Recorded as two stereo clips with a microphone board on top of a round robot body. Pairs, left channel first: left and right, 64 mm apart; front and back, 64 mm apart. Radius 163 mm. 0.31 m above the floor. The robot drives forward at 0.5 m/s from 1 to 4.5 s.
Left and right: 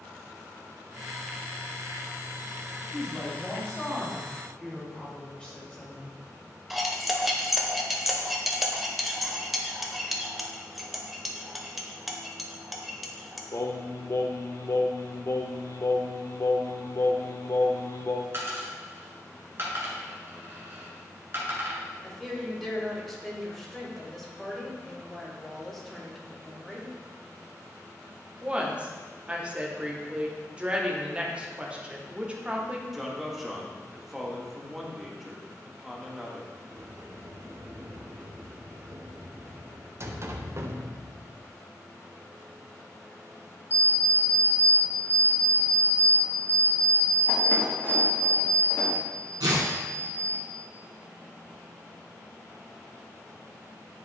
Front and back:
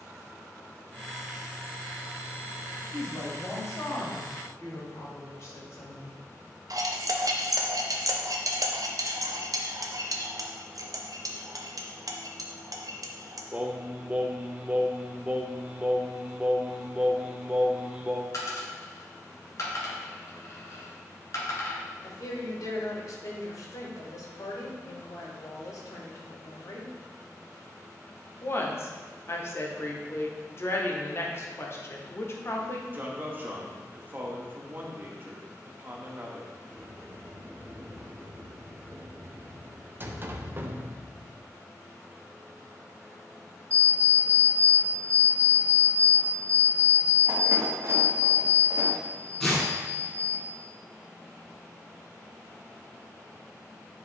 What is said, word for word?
She's like that song. You were probably six, seven. Boom, boom, boom, boom, boom, boom, boom, boom, boom. I fear you dare not expend your strength on this party, inquired Wallace, turning toward Henry. Once, I said briefly, dreading the next question, which promptly Jean Valjean had fallen from one danger upon another.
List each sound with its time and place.
2.9 s a woman speaking: 15° left, 2.5 m; by 6.2 s 20° left, 2 m
6.7 s cutlery clinking: straight behind, 0.9 m
13.5 s singing: 115° left, 0.7 m
18.3 s a dropped coin: 40° right, 1.4 m
22.0 s a woman speaking: 5° left, 1.7 m
28.4 s a woman speaking: 25° right, 1.4 m
32.9 s a man speaking: 175° right, 1.5 m
36.7 s a sliding door: 130° right, 0.8 m
43.7 s an alarm clock: 145° left, 1.8 m
49.4 s tearing paper: 85° right, 2.5 m